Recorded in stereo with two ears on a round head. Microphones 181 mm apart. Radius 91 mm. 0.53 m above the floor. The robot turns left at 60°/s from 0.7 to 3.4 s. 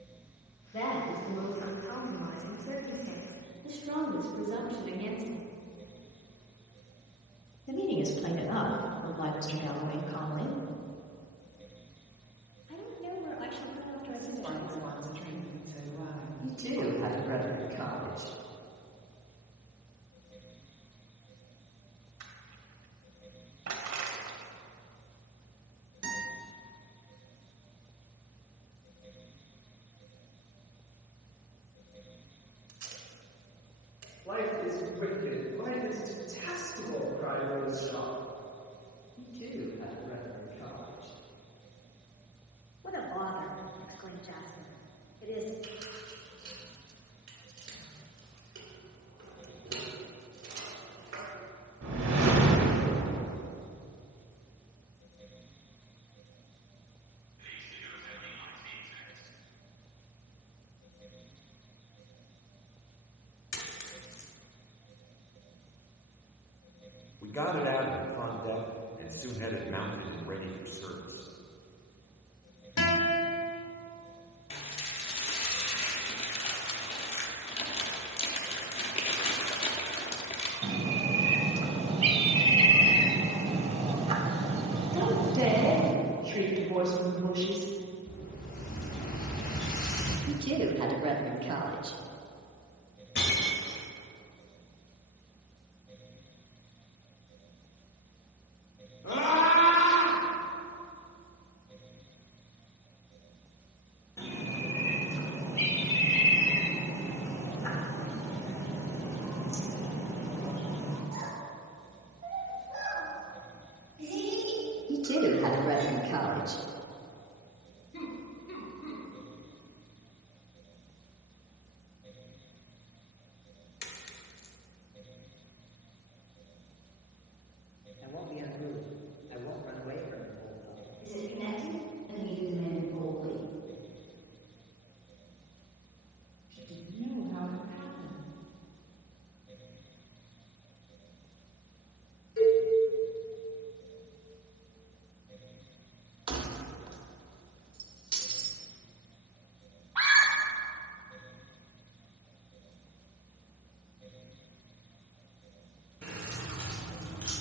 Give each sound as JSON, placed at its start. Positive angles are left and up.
{"t": 0.7, "sound": "a woman speaking", "side_deg": 25, "distance_m": 1.2}
{"t": 7.7, "sound": "a woman speaking", "side_deg": 40, "distance_m": 0.9}
{"t": 12.7, "sound": "a woman speaking", "side_deg": 30, "distance_m": 0.8}
{"t": 14.1, "sound": "a woman speaking", "side_deg": -10, "distance_m": 1.6}
{"t": 16.4, "sound": "a woman speaking", "side_deg": -15, "distance_m": 1.1}
{"t": 22.2, "sound": "crushing", "side_deg": -85, "distance_m": 1.1}
{"t": 26.0, "sound": "a guitar", "side_deg": -60, "distance_m": 1.8}
{"t": 32.7, "sound": "tape being pulled", "side_deg": -80, "distance_m": 1.2}
{"t": 34.2, "sound": "a woman speaking", "side_deg": 15, "distance_m": 2.0}
{"t": 39.2, "sound": "a woman speaking", "side_deg": 30, "distance_m": 0.9}
{"t": 42.8, "sound": "a woman speaking", "side_deg": 50, "distance_m": 1.0}
{"t": 45.6, "sound": "a squeak", "side_deg": -50, "distance_m": 2.0}
{"t": 51.8, "sound": "a whoosh", "side_deg": -65, "distance_m": 1.1}
{"t": 57.4, "sound": "whispering", "side_deg": -35, "distance_m": 1.7}
{"t": 63.5, "sound": "a dropped coin", "side_deg": 75, "distance_m": 1.0}
{"t": 67.2, "sound": "a man speaking", "side_deg": 10, "distance_m": 0.7}
{"t": 72.8, "sound": "a guitar", "side_deg": 80, "distance_m": 0.9}
{"t": 74.5, "sound": "dishes clattering", "side_deg": 30, "distance_m": 0.7}
{"t": 80.6, "sound": "a bird", "side_deg": -25, "distance_m": 0.5}
{"t": 84.9, "sound": "a woman speaking", "side_deg": -20, "distance_m": 1.1}
{"t": 88.1, "sound": "an explosion", "side_deg": 40, "distance_m": 0.7}
{"t": 90.3, "sound": "a woman speaking", "side_deg": -25, "distance_m": 0.7}
{"t": 93.2, "sound": "breaking glass", "side_deg": 55, "distance_m": 1.1}
{"t": 99.0, "sound": "a scream", "side_deg": 65, "distance_m": 1.4}
{"t": 104.2, "sound": "a bird", "side_deg": 15, "distance_m": 1.1}
{"t": 111.1, "sound": "a child speaking", "side_deg": -40, "distance_m": 2.0}
{"t": 114.9, "sound": "a woman speaking", "side_deg": -20, "distance_m": 0.6}
{"t": 117.9, "sound": "laughter", "side_deg": 50, "distance_m": 1.5}
{"t": 123.8, "sound": "a dropped coin", "side_deg": 50, "distance_m": 0.8}
{"t": 128.0, "sound": "a man speaking", "side_deg": 30, "distance_m": 0.7}
{"t": 131.0, "sound": "a woman speaking", "side_deg": 40, "distance_m": 1.6}
{"t": 136.5, "sound": "a woman speaking", "side_deg": -40, "distance_m": 1.0}
{"t": 142.4, "sound": "a cowbell", "side_deg": 65, "distance_m": 2.5}
{"t": 146.3, "sound": "keys jangling", "side_deg": -25, "distance_m": 0.6}
{"t": 149.9, "sound": "a scream", "side_deg": -10, "distance_m": 2.0}
{"t": 156.0, "sound": "keys jangling", "side_deg": 5, "distance_m": 1.9}